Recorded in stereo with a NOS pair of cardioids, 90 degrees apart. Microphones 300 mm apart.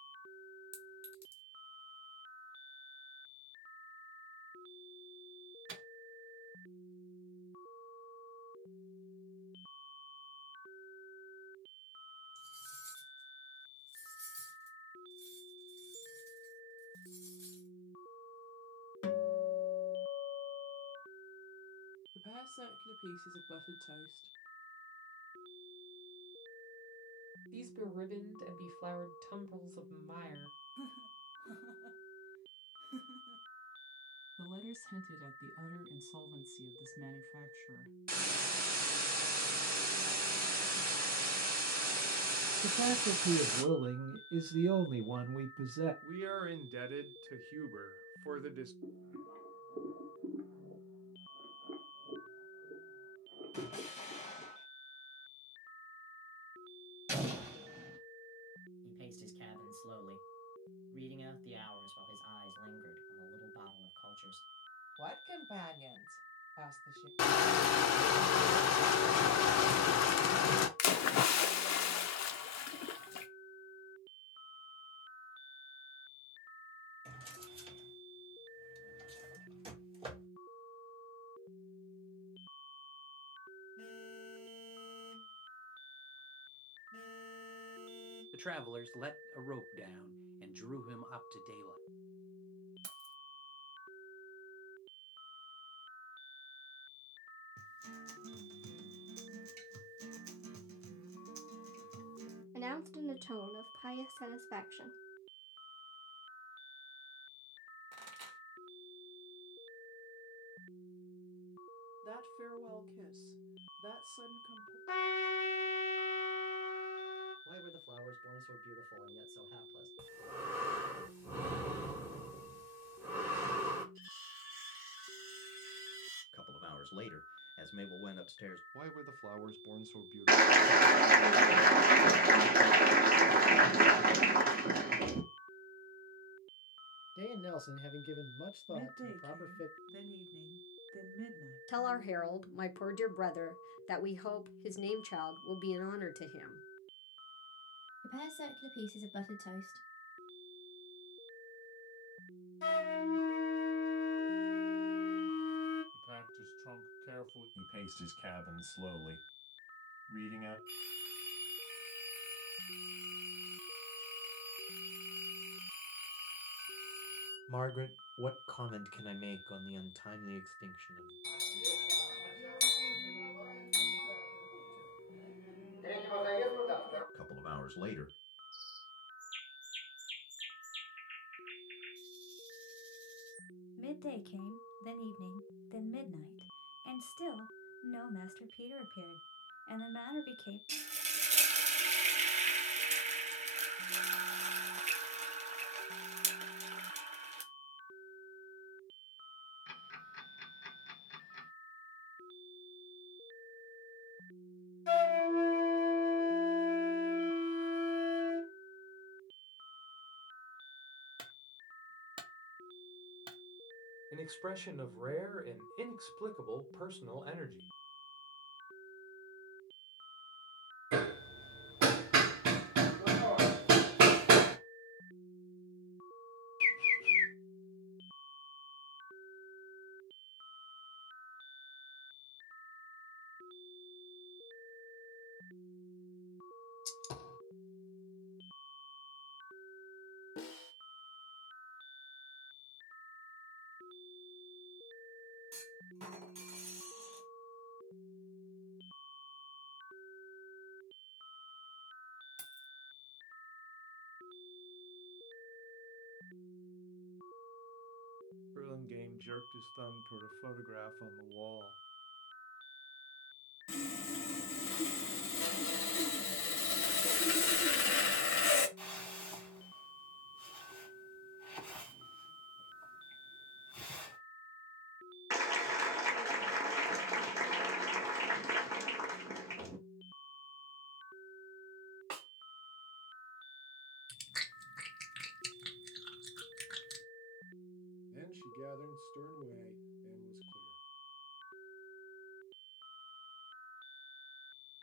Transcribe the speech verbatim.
Prepare circular pieces of buttered toast. These beribboned and beflowered tumbrils of mire. The letters hinted at the utter insolvency of this manufacturer. The faculty of willing is the only one we possess. We are indebted to Huber for the dis- He paced his cabin slowly, reading out the hours while his eyes lingered on the little bottle of cultures. What companions? Asked the ship. The travelers let a rope down and drew him up to daylight. Announced in a tone of pious satisfaction. That farewell kiss, that sudden compo- Why were the flowers born so beautiful and yet so hapless? A couple of hours later, as Mabel went upstairs, why were the flowers born so beautiful? Day and Nelson, having given much thought Midday to the proper came, fit, then evening, then midnight. Tell our herald, my poor dear brother, that we hope his name child will be an honor to him. Prepare circular pieces of buttered toast. He packed his trunk carefully. He paced his cabin slowly, reading out. Margaret, what comment can I make on the untimely extinction of... A couple of hours later... Midday came, then evening, then midnight, and still no Master Peter appeared, and the matter became... An expression of rare and inexplicable personal energy. Burlingame jerked his thumb toward a photograph on the wall. Then she gathered stern way and was clear.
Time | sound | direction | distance
0.7 | a clink | 5° right | 1.2 m
5.7 | a microwave | 40° right | 0.6 m
12.3 | cutlery clinking | 10° right | 1.3 m
19.0 | a guitar | 50° left | 0.7 m
22.1 | a woman speaking | 15° left | 0.6 m
27.5 | a woman speaking | 25° right | 1.1 m
30.8 | laughter | 10° right | 0.7 m
34.4 | a woman speaking | 10° right | 1.4 m
38.1 | a hiss | 25° right | 1.2 m
42.6 | a man speaking | 65° right | 0.5 m
46.0 | a man speaking | 50° right | 0.7 m
48.8 | boiling | 50° right | 1.2 m
53.5 | an explosion | 25° left | 0.9 m
57.1 | an explosion | 10° right | 1.2 m
58.8 | a man speaking | 45° right | 1.2 m
65.0 | a woman speaking | 15° right | 1.3 m
67.2 | crushing | 55° left | 0.6 m
70.8 | a splash | 60° left | 0.5 m
77.0 | a drawer | 20° right | 1.0 m
83.8 | a phone buzzing | 5° left | 1.0 m
88.3 | a man speaking | 5° right | 0.6 m
92.8 | keys jangling | 55° right | 0.7 m
97.6 | a guitar | 65° right | 0.7 m
102.5 | a woman speaking | 10° right | 0.8 m
107.9 | a pop | 55° right | 1.1 m
112.0 | a woman speaking | 15° right | 0.9 m
114.9 | a trumpet | 40° left | 0.6 m
117.5 | a man speaking | 55° right | 1.1 m
120.0 | breathing | 10° right | 1.0 m
124.0 | cutlery clinking | 45° right | 0.9 m
126.3 | a man speaking | 40° left | 0.7 m
128.7 | a man speaking | 65° right | 0.6 m
130.3 | a clap | 30° right | 0.9 m
137.2 | a man speaking | 30° left | 0.7 m
138.7 | a woman speaking | 40° right | 0.9 m
141.7 | a woman speaking | 45° left | 0.6 m
148.0 | a woman speaking | 25° left | 0.9 m
152.6 | a flute | 35° left | 0.7 m
155.9 | a man speaking | 10° right | 1.3 m
157.6 | a man speaking | 10° right | 1.3 m
160.7 | a phone ringing | 5° right | 1.4 m
167.5 | a man speaking | 20° left | 0.7 m
171.2 | a bell | 30° left | 0.8 m
177.1 | a man speaking | 50° left | 0.7 m
178.5 | a bird | 5° right | 1.0 m
183.8 | a woman speaking | 60° left | 0.8 m
190.7 | frying | 25° right | 0.6 m
199.7 | ticking | 40° left | 0.9 m
204.9 | a flute | 35° left | 0.8 m
211.2 | a clunk | 15° right | 0.7 m
214.1 | a man speaking | 15° right | 1.0 m
220.9 | hammering | 65° right | 0.9 m
226.6 | a bird | 50° left | 0.5 m
236.8 | a gunshot | 60° left | 0.6 m
240.4 | a snare drum | 45° left | 0.7 m
245.5 | a clunk | 20° right | 1.3 m
252.4 | keys jangling | 25° right | 1.2 m
258.6 | a man speaking | 65° right | 0.6 m
263.7 | sawing | 40° left | 0.7 m
268.8 | a whoosh | 5° left | 1.1 m
275.3 | a clap | 10° right | 0.9 m
282.1 | a snare drum | 70° right | 1.3 m
284.1 | chewing | straight ahead | 0.8 m
288.1 | a man speaking | 30° right | 0.9 m